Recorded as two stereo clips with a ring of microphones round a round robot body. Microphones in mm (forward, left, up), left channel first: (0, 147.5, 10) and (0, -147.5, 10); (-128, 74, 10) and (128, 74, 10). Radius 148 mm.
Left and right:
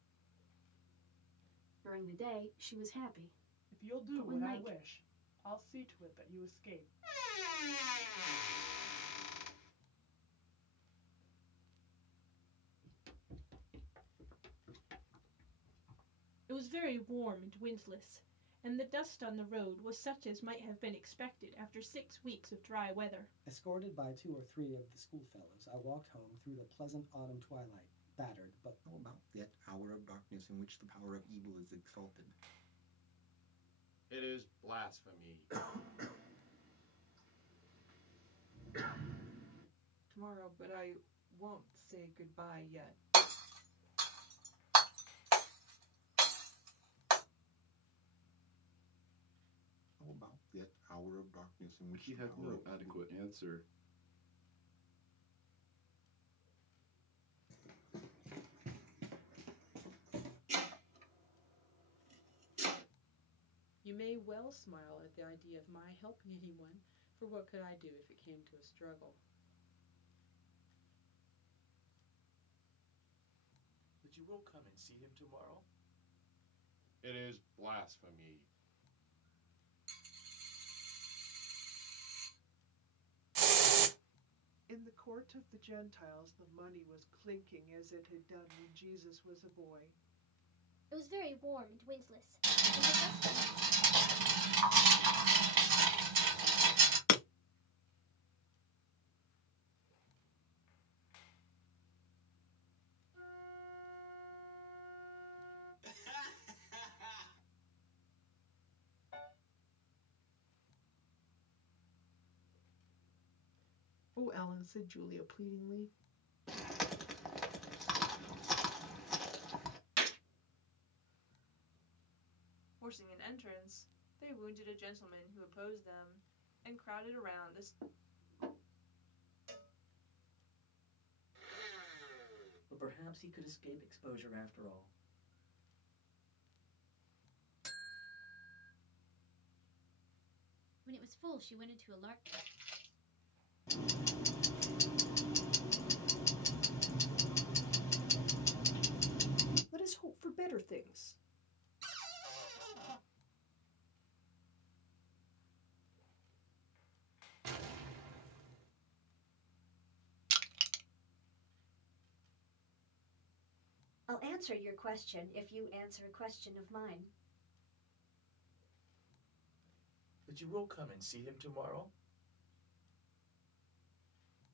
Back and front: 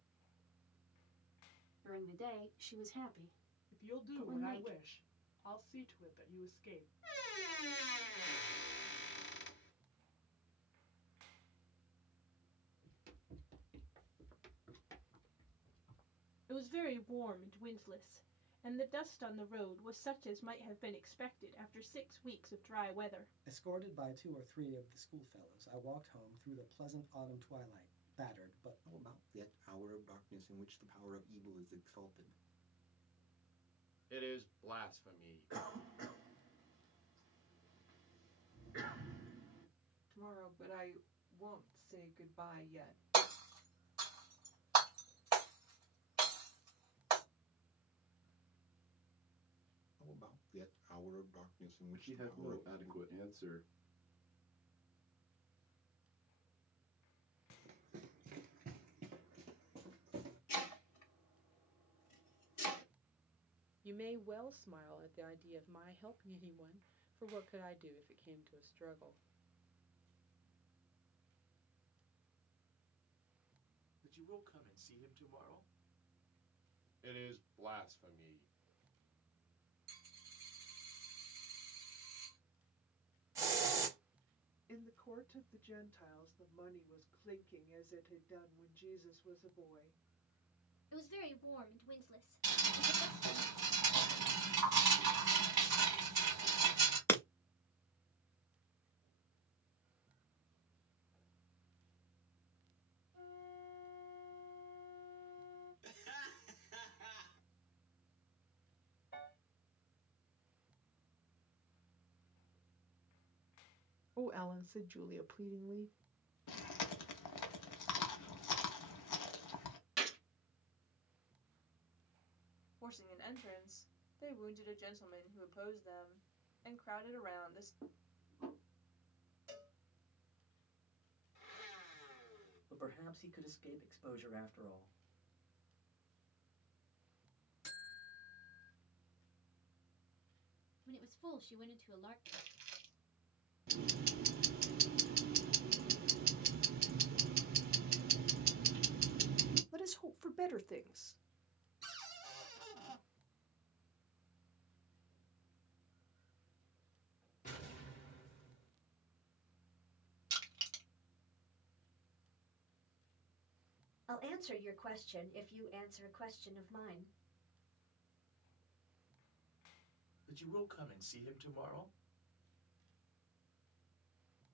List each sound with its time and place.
1.8 s a woman speaking: 35° right, 1.8 m; by 4.7 s 150° right, 1.2 m
3.7 s a woman speaking: 165° left, 1.5 m
7.0 s a squeak: 130° left, 0.7 m
12.8 s running footsteps: 55° right, 0.9 m; by 16.1 s 115° left, 1.1 m
16.5 s a woman speaking: 105° right, 0.6 m
23.5 s a man speaking: 25° left, 0.9 m
28.9 s a man speaking: 60° right, 0.7 m
34.1 s a man speaking: 100° left, 1.5 m
35.5 s a cough: 35° right, 1.7 m
40.1 s a woman speaking: 95° right, 1.1 m
43.1 s hammering: 75° right, 1.6 m
50.0 s a man speaking: 160° left, 1.1 m
51.9 s a man speaking: 75° right, 1.0 m
57.5 s running footsteps: 55° left, 0.7 m; by 60.4 s 75° right, 1.3 m
60.5 s chopping: 160° right, 1.2 m
63.8 s a woman speaking: 80° left, 0.7 m
74.0 s a man speaking: 20° right, 1.4 m
77.0 s a man speaking: 65° right, 0.8 m
79.9 s a dropped coin: 65° right, 1.3 m
83.3 s a hiss: 80° right, 0.6 m
84.7 s a woman speaking: 100° right, 0.8 m
90.9 s a woman speaking: 165° right, 1.0 m
92.4 s dripping: 80° right, 1.7 m
97.1 s breaking glass: 100° left, 0.7 m
103.1 s a flute: 45° right, 1.2 m
105.8 s laughter: 65° right, 2.0 m
109.1 s a piano: 125° left, 1.0 m
114.2 s a woman speaking: 80° left, 0.7 m
116.5 s chewing: straight behind, 0.6 m
120.0 s a gunshot: 90° right, 1.0 m
122.8 s a woman speaking: 105° left, 1.0 m
127.8 s dishes clattering: 85° right, 1.0 m
129.5 s a cowbell: 75° right, 1.3 m
131.3 s a blender: 145° right, 1.0 m
132.7 s a man speaking: 110° left, 1.3 m
137.6 s a buzzer: straight behind, 1.6 m
140.9 s a woman speaking: 115° right, 0.8 m
142.2 s crumpling: 5° right, 1.2 m
143.7 s ticking: 15° left, 0.7 m
149.7 s a woman speaking: 85° left, 0.6 m
151.8 s a cupboard door: 85° right, 1.3 m
157.4 s an explosion: 115° right, 0.9 m
160.3 s crushing: 75° right, 0.6 m
164.1 s a woman speaking: 90° right, 1.6 m
170.3 s a man speaking: 165° right, 1.4 m